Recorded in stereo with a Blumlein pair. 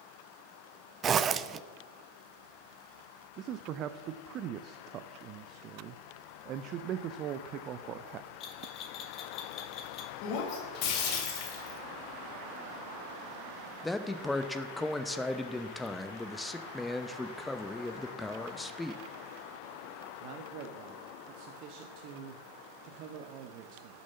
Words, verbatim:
This is perhaps the prettiest touch in the story, and should make us all take off our hats. Whoops. That departure coincided in time with the sick man's recovery of the power of speech. Not a great one, but sufficient to, to cover all of your expenses.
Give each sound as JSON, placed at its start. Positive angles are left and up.
{"t": 1.0, "sound": "a zipper", "azimuth_deg": -25, "distance_m": 0.6}
{"t": 3.4, "sound": "a man speaking", "azimuth_deg": -35, "distance_m": 0.6}
{"t": 8.4, "sound": "a bell", "azimuth_deg": 30, "distance_m": 1.8}
{"t": 10.2, "sound": "breaking glass", "azimuth_deg": 40, "distance_m": 3.0}
{"t": 13.8, "sound": "a man speaking", "azimuth_deg": 5, "distance_m": 1.0}
{"t": 20.2, "sound": "a man speaking", "azimuth_deg": -40, "distance_m": 1.1}